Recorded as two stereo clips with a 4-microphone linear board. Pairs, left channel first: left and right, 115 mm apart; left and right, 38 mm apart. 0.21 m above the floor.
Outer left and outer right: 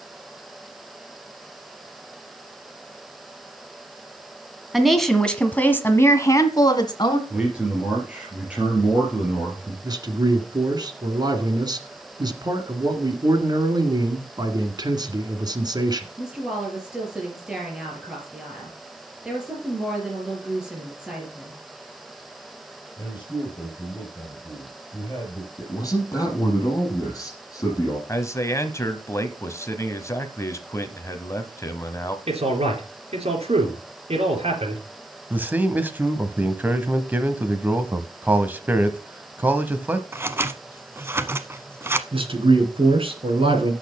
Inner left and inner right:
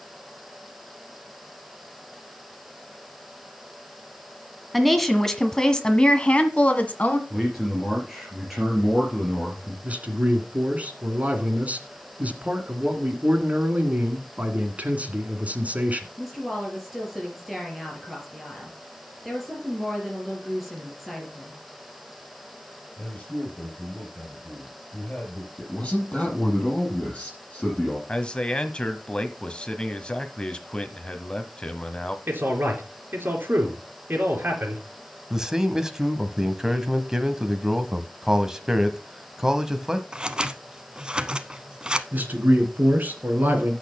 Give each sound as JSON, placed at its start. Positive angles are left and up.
{"t": 4.7, "sound": "a woman speaking", "side_deg": 0, "distance_m": 1.5}
{"t": 7.3, "sound": "a man speaking", "side_deg": -10, "distance_m": 3.5}
{"t": 9.8, "sound": "a man speaking", "side_deg": -40, "distance_m": 1.9}
{"t": 16.2, "sound": "a woman speaking", "side_deg": -5, "distance_m": 3.5}
{"t": 23.0, "sound": "a man speaking", "side_deg": 35, "distance_m": 5.0}
{"t": 25.6, "sound": "a man speaking", "side_deg": 30, "distance_m": 6.0}
{"t": 28.1, "sound": "a man speaking", "side_deg": 25, "distance_m": 1.1}
{"t": 32.3, "sound": "a man speaking", "side_deg": -70, "distance_m": 3.5}
{"t": 35.3, "sound": "a man speaking", "side_deg": -15, "distance_m": 1.1}
{"t": 40.1, "sound": "scissors", "side_deg": -25, "distance_m": 0.7}
{"t": 42.1, "sound": "a man speaking", "side_deg": -55, "distance_m": 2.5}